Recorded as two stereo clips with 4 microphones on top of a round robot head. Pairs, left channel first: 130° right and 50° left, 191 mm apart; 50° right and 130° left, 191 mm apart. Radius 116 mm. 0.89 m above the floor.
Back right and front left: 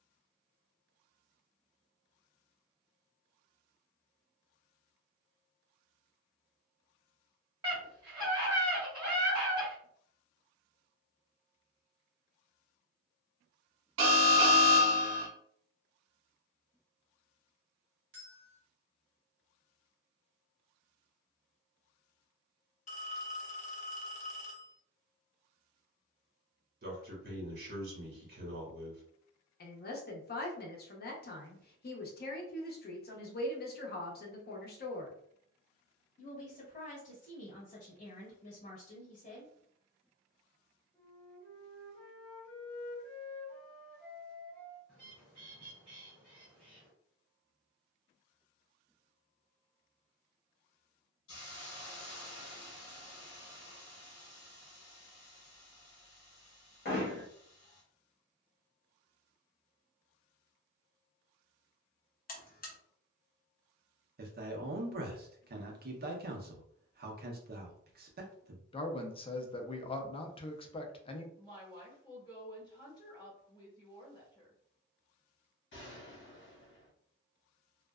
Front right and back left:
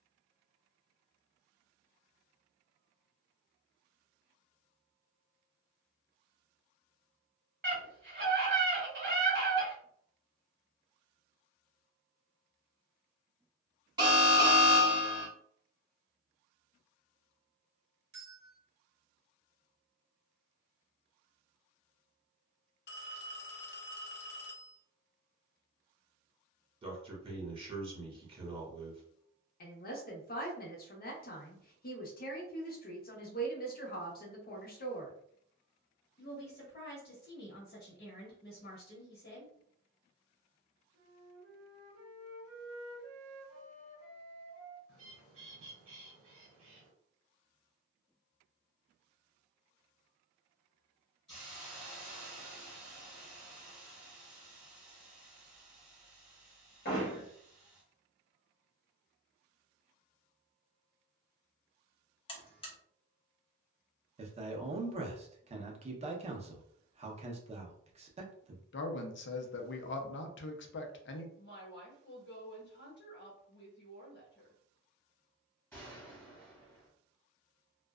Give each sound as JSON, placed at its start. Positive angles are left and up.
{"t": 7.6, "sound": "a scream", "azimuth_deg": 125, "distance_m": 1.5}
{"t": 14.0, "sound": "an alarm", "azimuth_deg": 60, "distance_m": 0.9}
{"t": 18.1, "sound": "a bell", "azimuth_deg": 90, "distance_m": 1.0}
{"t": 22.9, "sound": "a phone ringing", "azimuth_deg": -75, "distance_m": 0.7}
{"t": 26.8, "sound": "a man speaking", "azimuth_deg": 70, "distance_m": 1.4}
{"t": 29.6, "sound": "a woman speaking", "azimuth_deg": -90, "distance_m": 0.8}
{"t": 36.2, "sound": "a woman speaking", "azimuth_deg": -80, "distance_m": 1.0}
{"t": 40.9, "sound": "a flute", "azimuth_deg": 145, "distance_m": 1.1}
{"t": 44.9, "sound": "a bird", "azimuth_deg": 140, "distance_m": 1.4}
{"t": 51.3, "sound": "a hiss", "azimuth_deg": -140, "distance_m": 1.4}
{"t": 56.9, "sound": "hammering", "azimuth_deg": -95, "distance_m": 0.9}
{"t": 62.3, "sound": "a buzzer", "azimuth_deg": -105, "distance_m": 0.8}
{"t": 64.2, "sound": "a man speaking", "azimuth_deg": 75, "distance_m": 0.8}
{"t": 68.7, "sound": "a man speaking", "azimuth_deg": -65, "distance_m": 0.5}
{"t": 71.4, "sound": "a woman speaking", "azimuth_deg": -65, "distance_m": 1.1}
{"t": 75.7, "sound": "a gunshot", "azimuth_deg": -130, "distance_m": 1.4}